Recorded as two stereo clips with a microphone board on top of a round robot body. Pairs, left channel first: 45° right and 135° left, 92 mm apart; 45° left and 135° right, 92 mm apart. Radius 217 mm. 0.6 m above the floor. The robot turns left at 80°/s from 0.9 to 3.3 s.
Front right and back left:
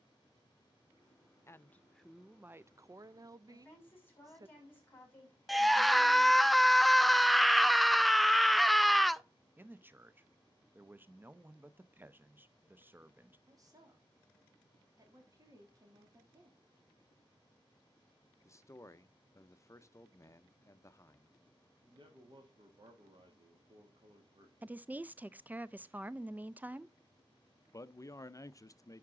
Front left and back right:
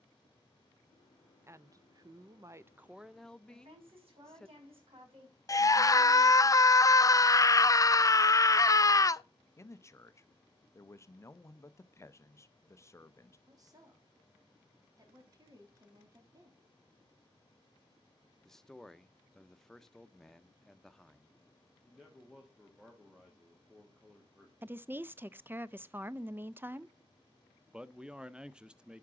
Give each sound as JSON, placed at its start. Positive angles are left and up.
{"t": 1.5, "sound": "a woman speaking", "azimuth_deg": -90, "distance_m": 0.6}
{"t": 3.5, "sound": "a woman speaking", "azimuth_deg": -115, "distance_m": 5.5}
{"t": 5.5, "sound": "a scream", "azimuth_deg": 45, "distance_m": 0.7}
{"t": 9.6, "sound": "a man speaking", "azimuth_deg": 80, "distance_m": 0.8}
{"t": 13.5, "sound": "a woman speaking", "azimuth_deg": 180, "distance_m": 2.0}
{"t": 18.4, "sound": "a man speaking", "azimuth_deg": -35, "distance_m": 0.8}
{"t": 21.8, "sound": "a man speaking", "azimuth_deg": 140, "distance_m": 1.9}
{"t": 24.6, "sound": "a woman speaking", "azimuth_deg": -175, "distance_m": 0.5}
{"t": 27.7, "sound": "a man speaking", "azimuth_deg": -60, "distance_m": 0.7}